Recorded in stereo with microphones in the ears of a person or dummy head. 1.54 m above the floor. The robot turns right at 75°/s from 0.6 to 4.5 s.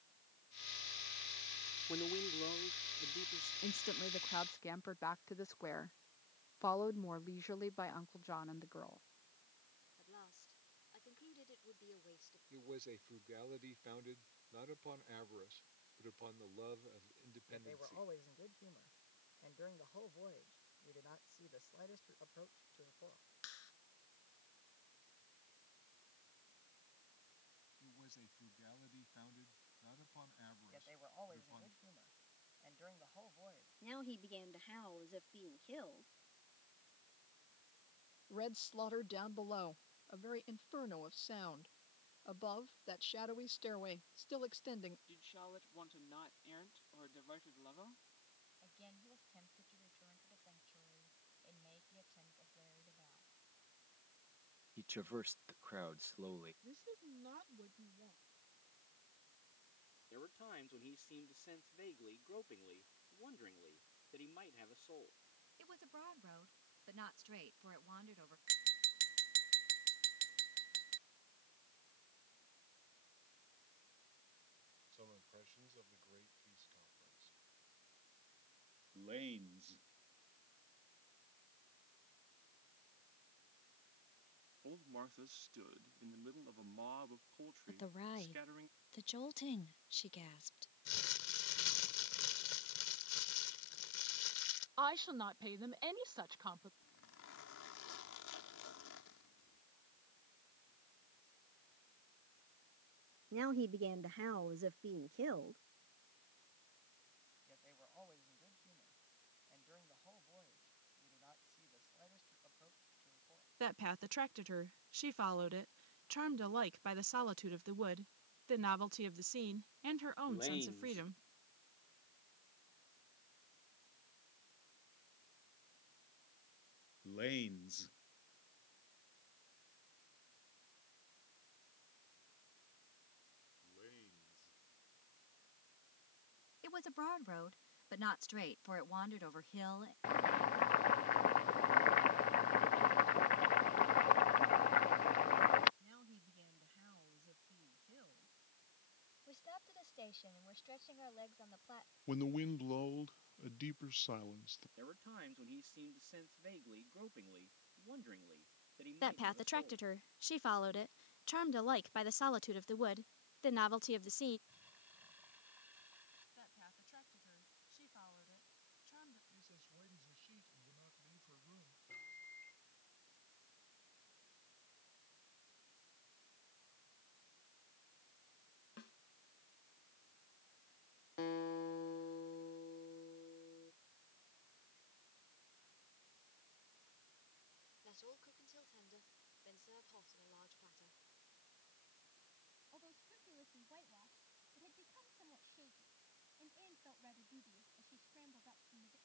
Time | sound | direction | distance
1.9 | a man speaking | 20° left | ?
3.6 | a woman speaking | 105° left | ?
10.0 | a woman speaking | 65° left (ahead or behind) | ?
12.5 | a man speaking | 45° right (ahead or behind) | ?
17.5 | a man speaking | 85° left | ?
23.4 | a clap | 80° left | ?
27.8 | a man speaking | 85° left | ?
30.7 | a man speaking | 5° right (ahead or behind) | ?
33.8 | a woman speaking | 10° left (ahead or behind) | ?
38.3 | a woman speaking | 35° left (ahead or behind) | ?
45.1 | a woman speaking | 25° left (ahead or behind) | ?
48.6 | a woman speaking | 5° right (ahead or behind) | ?
54.8 | a man speaking | 15° right (ahead or behind) | ?
56.6 | a woman speaking | 40° right (ahead or behind) | ?
60.1 | a man speaking | 40° left (ahead or behind) | ?
65.6 | a woman speaking | 70° right (ahead or behind) | ?
68.5 | tapping | 80° right | ?
74.9 | a man speaking | 35° right (ahead or behind) | ?
78.9 | a man speaking | 30° right (ahead or behind) | ?
84.6 | a man speaking | 80° right | ?
87.7 | a woman speaking | 40° left (ahead or behind) | ?
90.8 | crumpling | 85° left | ?
94.8 | a woman speaking | 25° right (ahead or behind) | ?
96.8 | a zipper | 70° left (ahead or behind) | ?
103.3 | a woman speaking | 70° right (ahead or behind) | ?
107.5 | a man speaking | centre (ahead or behind) | ?
113.6 | a woman speaking | 85° right | ?
120.3 | a man speaking | 20° left (ahead or behind) | ?
127.0 | a man speaking | 55° left (ahead or behind) | ?
133.6 | a man speaking | 85° left | ?
136.6 | a woman speaking | 65° left (ahead or behind) | ?
140.0 | boiling | 45° left (ahead or behind) | ?
145.8 | a woman speaking | 70° right (ahead or behind) | ?
149.3 | a woman speaking | 25° left (ahead or behind) | ?
152.1 | a man speaking | 50° left (ahead or behind) | ?
154.8 | a man speaking | 65° right (ahead or behind) | ?
159.0 | a woman speaking | 65° left (ahead or behind) | ?
164.5 | crumpling | 10° right (ahead or behind) | ?
166.4 | a woman speaking | 75° left (ahead or behind) | ?
169.3 | a man speaking | 75° right (ahead or behind) | ?
171.9 | a microwave | 15° left (ahead or behind) | ?
178.8 | a snare drum | 55° left (ahead or behind) | ?
181.2 | a guitar | 55° left (ahead or behind) | ?
187.8 | a woman speaking | 75° left (ahead or behind) | ?
192.7 | a woman speaking | 10° right (ahead or behind) | ?